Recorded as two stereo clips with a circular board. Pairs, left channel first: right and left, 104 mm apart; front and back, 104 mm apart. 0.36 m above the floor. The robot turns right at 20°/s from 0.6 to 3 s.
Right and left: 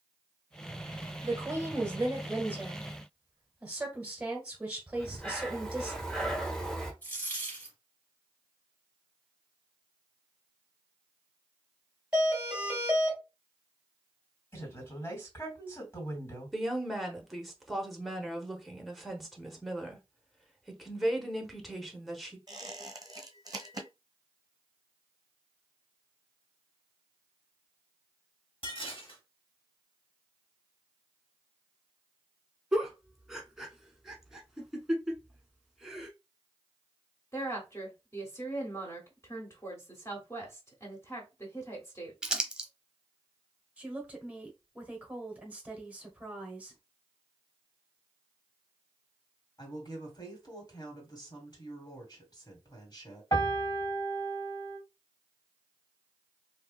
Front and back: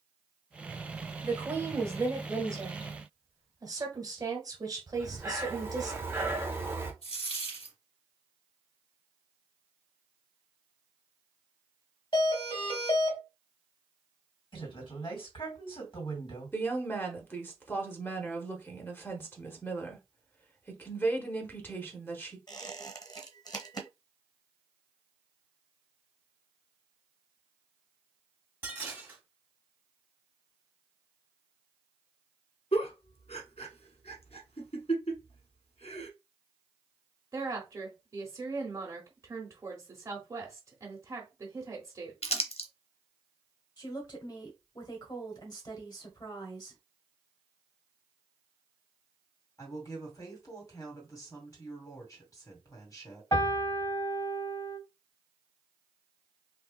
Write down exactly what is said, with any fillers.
The Queen was then at Windsor, a circumstance which placed a certain dis- little lace curtains at the window. The young man at least thought his manner of looking an offence to Miss Miller. It conveyed an imputation that she... Thereafter, the Assyrian monarch turned towards the southwest and attacked the Hittite state. She looked at me with a cold and steady surprise. I will give a faithful account of the sum to your lordship, said Planchet.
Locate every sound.
1.2 s a woman speaking: 125° left, 1.6 m; by 5.9 s 160° left, 1.6 m
4.9 s breathing: 165° right, 0.9 m
7.0 s a dropped coin: 20° right, 2.5 m
12.1 s a doorbell: 10° left, 2.5 m
14.5 s a woman speaking: 30° right, 3 m
16.5 s a woman speaking: straight ahead, 0.8 m
22.5 s a squeak: 45° left, 0.7 m
28.6 s dishes clattering: 110° right, 1.8 m
32.7 s a giggle: 5° left, 0.8 m
37.3 s a woman speaking: 135° right, 1.2 m
42.2 s crumpling: 5° left, 0.7 m
43.8 s a woman speaking: 20° left, 1.3 m
49.6 s a woman speaking: 50° right, 1.9 m
53.3 s a piano: 40° right, 2.5 m